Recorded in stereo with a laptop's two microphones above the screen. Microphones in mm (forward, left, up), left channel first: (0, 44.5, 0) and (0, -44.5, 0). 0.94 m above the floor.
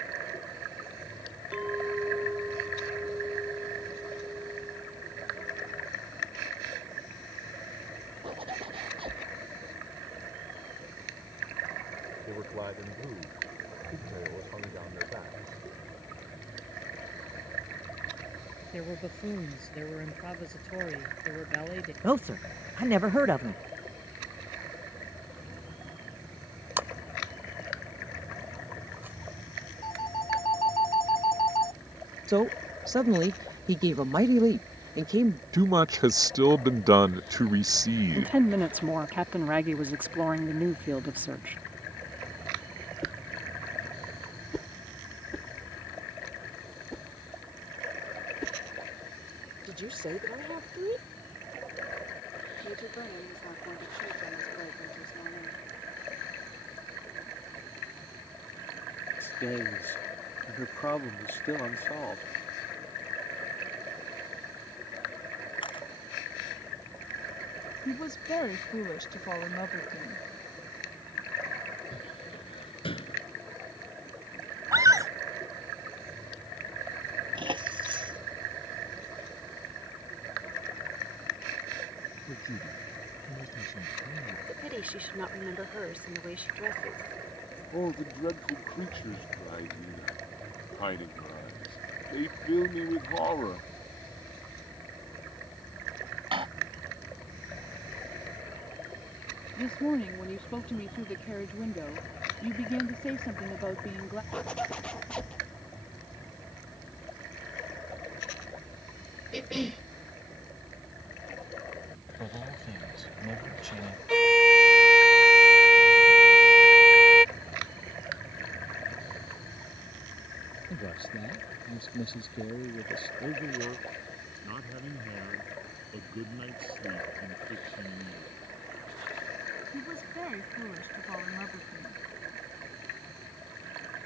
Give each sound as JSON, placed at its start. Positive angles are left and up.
{"t": 1.5, "sound": "a clink", "side_deg": -15}
{"t": 8.2, "sound": "a zipper", "side_deg": -85}
{"t": 12.3, "sound": "a man speaking", "side_deg": -45}
{"t": 18.7, "sound": "a man speaking", "side_deg": 10}
{"t": 22.0, "sound": "a man speaking", "side_deg": -25}
{"t": 26.8, "sound": "a splash", "side_deg": -25}
{"t": 29.8, "sound": "a phone ringing", "side_deg": 85}
{"t": 32.3, "sound": "a woman speaking", "side_deg": -45}
{"t": 35.5, "sound": "a man speaking", "side_deg": -45}
{"t": 38.1, "sound": "a woman speaking", "side_deg": -20}
{"t": 43.0, "sound": "a whoosh", "side_deg": 0}
{"t": 49.7, "sound": "a woman speaking", "side_deg": -75}
{"t": 52.6, "sound": "a woman speaking", "side_deg": 65}
{"t": 59.2, "sound": "a man speaking", "side_deg": 25}
{"t": 65.6, "sound": "a camera shutter", "side_deg": 70}
{"t": 67.8, "sound": "a woman speaking", "side_deg": 50}
{"t": 71.9, "sound": "a cupboard door", "side_deg": 85}
{"t": 74.7, "sound": "a scream", "side_deg": -40}
{"t": 77.3, "sound": "keys jangling", "side_deg": -65}
{"t": 82.3, "sound": "a man speaking", "side_deg": 40}
{"t": 84.5, "sound": "a woman speaking", "side_deg": -15}
{"t": 87.7, "sound": "a man speaking", "side_deg": 70}
{"t": 96.3, "sound": "a door slam", "side_deg": -85}
{"t": 99.6, "sound": "a woman speaking", "side_deg": 15}
{"t": 104.3, "sound": "a zipper", "side_deg": 10}
{"t": 109.3, "sound": "a cough", "side_deg": 0}
{"t": 112.2, "sound": "a man speaking", "side_deg": -5}
{"t": 114.1, "sound": "a violin", "side_deg": -5}
{"t": 120.7, "sound": "a man speaking", "side_deg": 75}
{"t": 123.2, "sound": "a man speaking", "side_deg": -80}
{"t": 129.7, "sound": "a woman speaking", "side_deg": -25}